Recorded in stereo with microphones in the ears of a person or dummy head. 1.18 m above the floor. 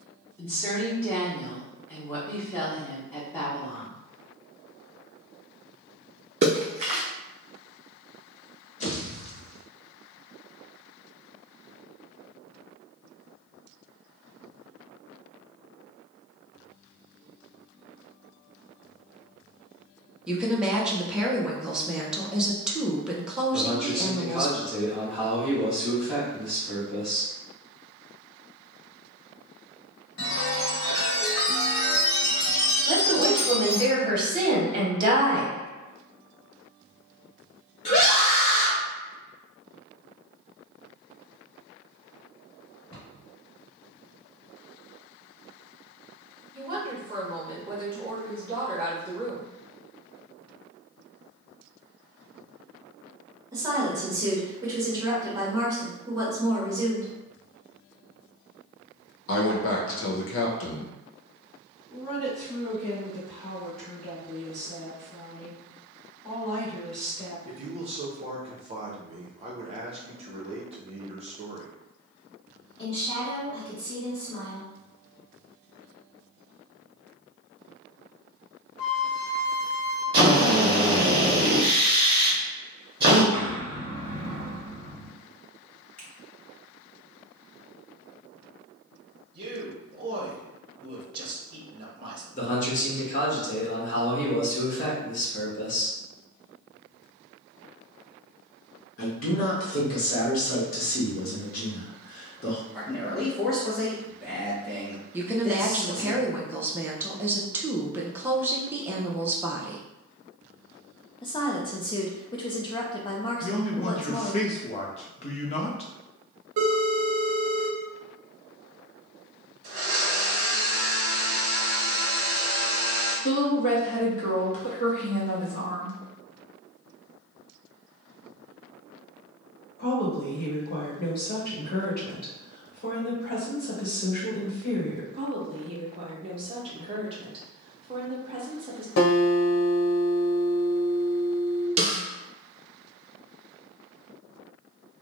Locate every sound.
0.4 s a woman speaking: 15° left (ahead or behind), 1.3 m
6.4 s a splash: 30° right (ahead or behind), 0.6 m
8.8 s a pop: 45° left (ahead or behind), 1.4 m
20.3 s a woman speaking: centre (ahead or behind), 0.5 m
23.5 s a man speaking: centre (ahead or behind), 1.2 m
30.2 s a chime: 75° left (ahead or behind), 0.9 m
32.9 s a woman speaking: 25° right (ahead or behind), 1.1 m
37.9 s a scream: 40° left (ahead or behind), 1.4 m
42.9 s a cupboard door: 30° left (ahead or behind), 1.6 m
46.5 s a woman speaking: 25° right (ahead or behind), 1.4 m
53.5 s a woman speaking: 20° right (ahead or behind), 1.0 m
59.3 s a man speaking: 75° left (ahead or behind), 0.9 m
61.9 s a woman speaking: 5° left (ahead or behind), 1.3 m
67.5 s a man speaking: 30° right (ahead or behind), 0.8 m
72.8 s a woman speaking: 30° left (ahead or behind), 1.7 m
78.8 s a flute: 60° left (ahead or behind), 1.0 m
80.1 s a drill: 30° right (ahead or behind), 0.9 m
83.3 s an explosion: 30° right (ahead or behind), 1.0 m
86.0 s a finger snap: 10° left (ahead or behind), 1.1 m
89.3 s a man speaking: 25° right (ahead or behind), 0.9 m
92.3 s a man speaking: 45° left (ahead or behind), 1.0 m
99.0 s a man speaking: 50° left (ahead or behind), 1.0 m
102.7 s a man speaking: centre (ahead or behind), 0.8 m
105.1 s a woman speaking: 10° right (ahead or behind), 0.5 m
111.2 s a woman speaking: 30° left (ahead or behind), 0.5 m
113.4 s a man speaking: 35° left (ahead or behind), 0.5 m
116.6 s a phone ringing: 45° right (ahead or behind), 0.8 m
119.6 s a blender: 50° right (ahead or behind), 0.9 m
123.2 s a woman speaking: 40° left (ahead or behind), 0.8 m
129.8 s a woman speaking: 55° left (ahead or behind), 1.0 m
135.1 s a woman speaking: 25° right (ahead or behind), 0.7 m
139.0 s a guitar: 70° left (ahead or behind), 1.0 m
141.8 s a snare drum: 30° right (ahead or behind), 0.6 m